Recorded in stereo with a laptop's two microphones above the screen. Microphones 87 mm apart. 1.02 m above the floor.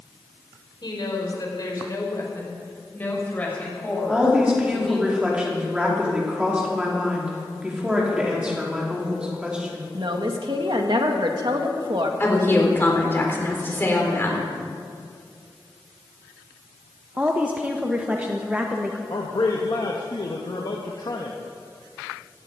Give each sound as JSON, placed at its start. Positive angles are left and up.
{"t": 0.8, "sound": "a woman speaking", "side_deg": 60, "distance_m": 4.5}
{"t": 4.1, "sound": "a woman speaking", "side_deg": -10, "distance_m": 3.0}
{"t": 9.9, "sound": "a woman speaking", "side_deg": -65, "distance_m": 1.6}
{"t": 12.2, "sound": "a woman speaking", "side_deg": 25, "distance_m": 4.0}
{"t": 17.2, "sound": "a woman speaking", "side_deg": -15, "distance_m": 1.2}
{"t": 19.1, "sound": "a man speaking", "side_deg": 60, "distance_m": 1.4}